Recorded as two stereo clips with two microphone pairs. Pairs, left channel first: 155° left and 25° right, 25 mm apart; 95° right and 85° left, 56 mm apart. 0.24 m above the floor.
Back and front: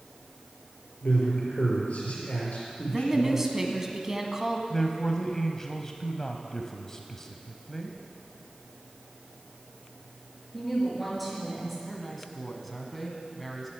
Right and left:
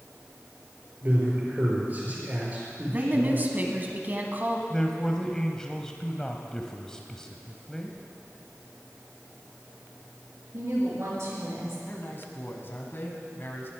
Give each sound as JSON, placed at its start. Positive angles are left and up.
{"t": 1.0, "sound": "a man speaking", "azimuth_deg": 140, "distance_m": 5.0}
{"t": 2.9, "sound": "a woman speaking", "azimuth_deg": 40, "distance_m": 1.6}
{"t": 4.7, "sound": "a man speaking", "azimuth_deg": -155, "distance_m": 1.0}
{"t": 10.5, "sound": "a woman speaking", "azimuth_deg": 60, "distance_m": 4.5}
{"t": 11.9, "sound": "a man speaking", "azimuth_deg": -115, "distance_m": 2.0}